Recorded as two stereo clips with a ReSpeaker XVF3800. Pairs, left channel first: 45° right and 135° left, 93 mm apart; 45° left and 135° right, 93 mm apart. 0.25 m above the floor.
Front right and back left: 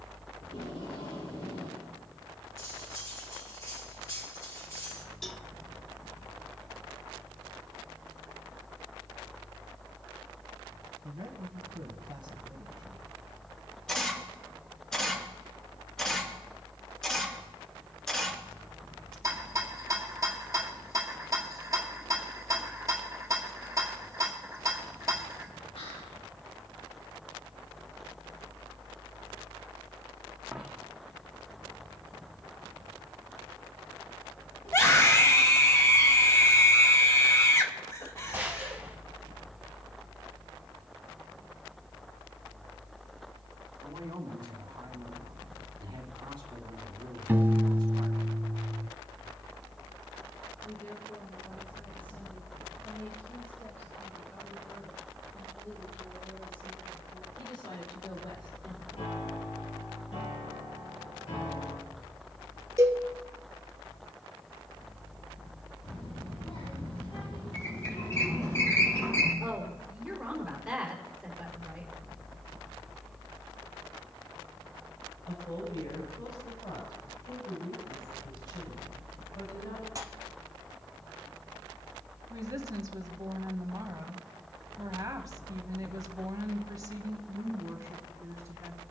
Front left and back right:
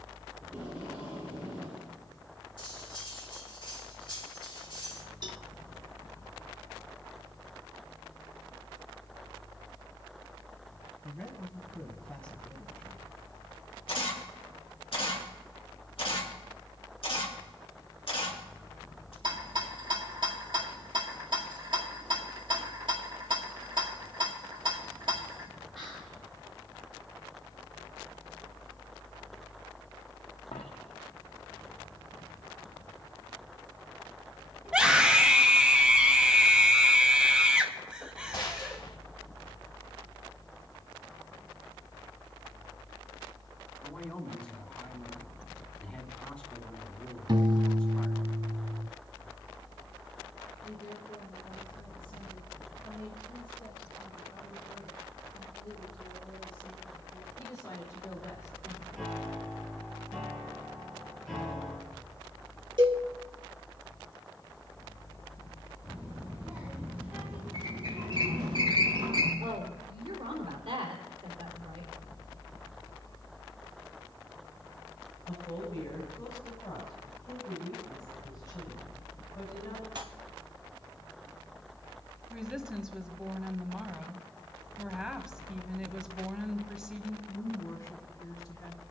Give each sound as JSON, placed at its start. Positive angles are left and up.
{"t": 0.4, "sound": "tape being pulled", "azimuth_deg": -60, "distance_m": 6.5}
{"t": 2.6, "sound": "cutlery clinking", "azimuth_deg": 10, "distance_m": 3.0}
{"t": 5.2, "sound": "a cowbell", "azimuth_deg": -135, "distance_m": 0.6}
{"t": 11.0, "sound": "a man speaking", "azimuth_deg": 120, "distance_m": 1.6}
{"t": 13.9, "sound": "a camera shutter", "azimuth_deg": 40, "distance_m": 3.0}
{"t": 19.2, "sound": "a rattle", "azimuth_deg": -170, "distance_m": 2.5}
{"t": 25.7, "sound": "whispering", "azimuth_deg": -45, "distance_m": 8.0}
{"t": 30.5, "sound": "a dropped coin", "azimuth_deg": 50, "distance_m": 1.1}
{"t": 34.6, "sound": "a scream", "azimuth_deg": -60, "distance_m": 1.6}
{"t": 38.3, "sound": "a gunshot", "azimuth_deg": 70, "distance_m": 1.4}
{"t": 43.8, "sound": "a man speaking", "azimuth_deg": 120, "distance_m": 2.5}
{"t": 47.3, "sound": "a piano", "azimuth_deg": -160, "distance_m": 0.5}
{"t": 50.6, "sound": "a woman speaking", "azimuth_deg": 10, "distance_m": 4.0}
{"t": 57.4, "sound": "a woman speaking", "azimuth_deg": -10, "distance_m": 4.0}
{"t": 58.9, "sound": "a piano", "azimuth_deg": -45, "distance_m": 3.5}
{"t": 62.8, "sound": "a cowbell", "azimuth_deg": -170, "distance_m": 1.6}
{"t": 65.8, "sound": "a child speaking", "azimuth_deg": -60, "distance_m": 5.5}
{"t": 67.5, "sound": "a squeak", "azimuth_deg": -105, "distance_m": 4.5}
{"t": 69.4, "sound": "a woman speaking", "azimuth_deg": -145, "distance_m": 4.5}
{"t": 75.2, "sound": "a woman speaking", "azimuth_deg": -5, "distance_m": 6.5}
{"t": 80.0, "sound": "a pop", "azimuth_deg": -170, "distance_m": 1.2}
{"t": 82.3, "sound": "a woman speaking", "azimuth_deg": 145, "distance_m": 1.4}
{"t": 87.3, "sound": "a woman speaking", "azimuth_deg": 85, "distance_m": 2.0}